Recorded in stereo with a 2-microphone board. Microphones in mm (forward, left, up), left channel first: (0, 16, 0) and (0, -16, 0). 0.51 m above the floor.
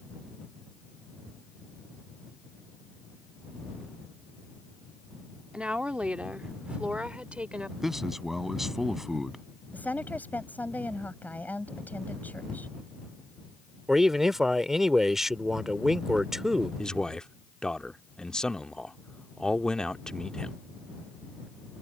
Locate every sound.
5.5 s a woman speaking: 30° right (ahead or behind); by 7.7 s 35° right (ahead or behind)
7.8 s a man speaking: 5° right (ahead or behind)
9.7 s a woman speaking: 60° left (ahead or behind)
13.9 s a man speaking: 10° right (ahead or behind)
16.8 s a man speaking: 25° left (ahead or behind)